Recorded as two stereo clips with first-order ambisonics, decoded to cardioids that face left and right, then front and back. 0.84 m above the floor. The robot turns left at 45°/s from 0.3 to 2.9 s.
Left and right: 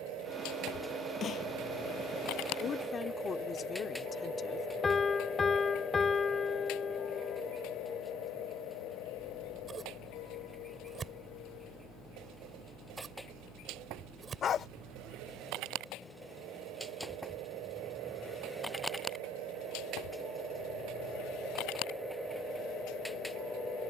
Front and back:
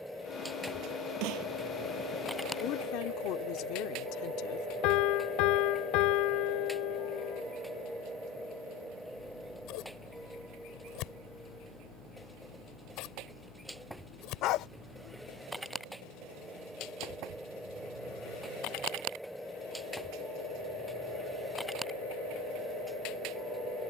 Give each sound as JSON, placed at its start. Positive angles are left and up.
{"t": 1.2, "sound": "a snare drum", "azimuth_deg": 155}
{"t": 2.6, "sound": "a woman speaking", "azimuth_deg": 35}
{"t": 4.8, "sound": "a piano", "azimuth_deg": 15}
{"t": 9.2, "sound": "scissors", "azimuth_deg": -25}
{"t": 14.4, "sound": "a dog barking", "azimuth_deg": 30}